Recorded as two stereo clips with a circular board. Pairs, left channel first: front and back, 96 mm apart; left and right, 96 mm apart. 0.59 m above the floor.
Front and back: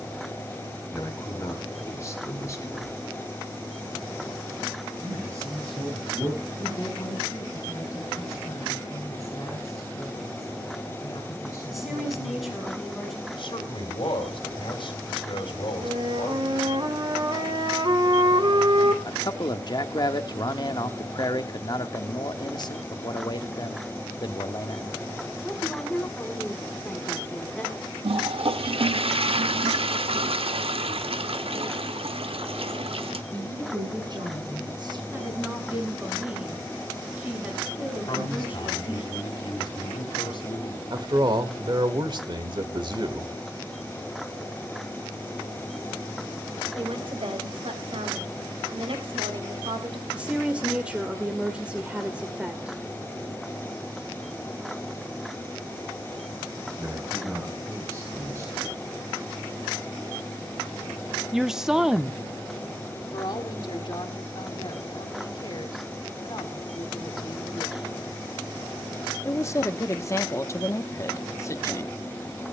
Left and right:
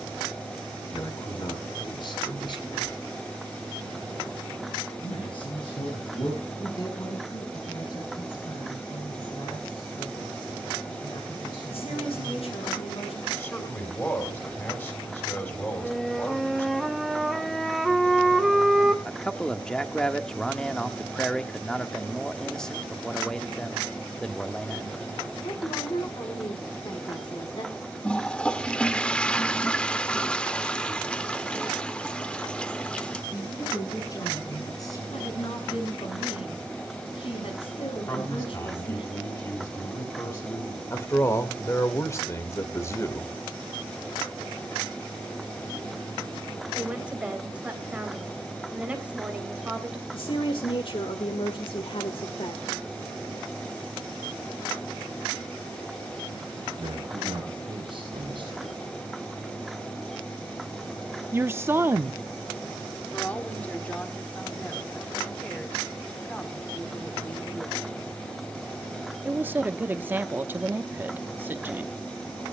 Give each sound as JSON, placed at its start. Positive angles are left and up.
{"t": 0.9, "sound": "a man speaking", "azimuth_deg": 55, "distance_m": 3.5}
{"t": 5.0, "sound": "a man speaking", "azimuth_deg": 120, "distance_m": 9.5}
{"t": 6.6, "sound": "a woman speaking", "azimuth_deg": 60, "distance_m": 6.0}
{"t": 11.7, "sound": "a woman speaking", "azimuth_deg": 90, "distance_m": 6.0}
{"t": 13.3, "sound": "a man speaking", "azimuth_deg": 25, "distance_m": 3.5}
{"t": 15.8, "sound": "a flute", "azimuth_deg": 180, "distance_m": 1.2}
{"t": 19.1, "sound": "a man speaking", "azimuth_deg": 10, "distance_m": 1.2}
{"t": 25.4, "sound": "a woman speaking", "azimuth_deg": 75, "distance_m": 2.0}
{"t": 28.0, "sound": "a toilet flushing", "azimuth_deg": 170, "distance_m": 0.6}
{"t": 33.3, "sound": "a woman speaking", "azimuth_deg": 140, "distance_m": 7.0}
{"t": 35.1, "sound": "a woman speaking", "azimuth_deg": 110, "distance_m": 6.0}
{"t": 38.1, "sound": "a man speaking", "azimuth_deg": 40, "distance_m": 5.0}
{"t": 40.9, "sound": "a man speaking", "azimuth_deg": 145, "distance_m": 1.7}
{"t": 46.7, "sound": "a woman speaking", "azimuth_deg": -165, "distance_m": 3.0}
{"t": 50.1, "sound": "a woman speaking", "azimuth_deg": 105, "distance_m": 1.5}
{"t": 56.8, "sound": "a man speaking", "azimuth_deg": -120, "distance_m": 4.5}
{"t": 61.3, "sound": "a woman speaking", "azimuth_deg": -105, "distance_m": 0.7}
{"t": 63.1, "sound": "a woman speaking", "azimuth_deg": 20, "distance_m": 1.9}
{"t": 69.2, "sound": "a woman speaking", "azimuth_deg": -35, "distance_m": 0.8}